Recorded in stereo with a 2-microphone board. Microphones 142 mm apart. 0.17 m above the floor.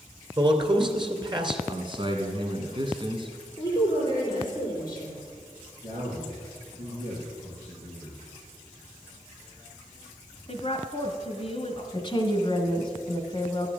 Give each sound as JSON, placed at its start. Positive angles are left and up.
{"t": 0.4, "sound": "a man speaking", "side_deg": -35, "distance_m": 2.0}
{"t": 1.7, "sound": "a man speaking", "side_deg": -35, "distance_m": 1.7}
{"t": 3.6, "sound": "a woman speaking", "side_deg": 30, "distance_m": 5.0}
{"t": 5.8, "sound": "a man speaking", "side_deg": -40, "distance_m": 6.0}
{"t": 10.5, "sound": "a woman speaking", "side_deg": 40, "distance_m": 1.5}
{"t": 11.9, "sound": "a woman speaking", "side_deg": 35, "distance_m": 1.8}